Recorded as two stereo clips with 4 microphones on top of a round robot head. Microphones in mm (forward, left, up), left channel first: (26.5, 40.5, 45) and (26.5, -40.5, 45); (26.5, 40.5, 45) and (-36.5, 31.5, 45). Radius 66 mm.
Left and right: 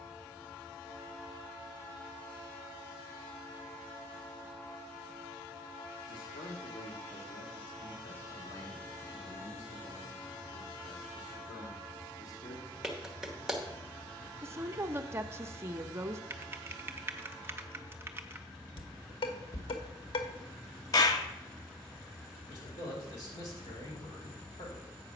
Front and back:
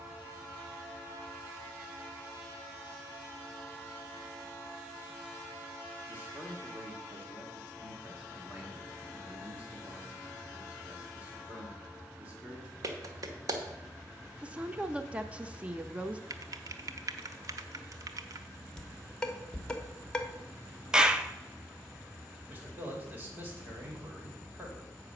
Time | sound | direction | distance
6.1 | a man speaking | 125° left | 1.7 m
12.8 | a clap | 175° right | 1.2 m
14.4 | a woman speaking | 120° right | 0.6 m
16.3 | typing on a keyboard | 150° right | 0.6 m
18.8 | dishes clattering | 85° left | 1.1 m
20.9 | a clap | 110° left | 0.7 m
22.5 | a man speaking | 130° left | 2.5 m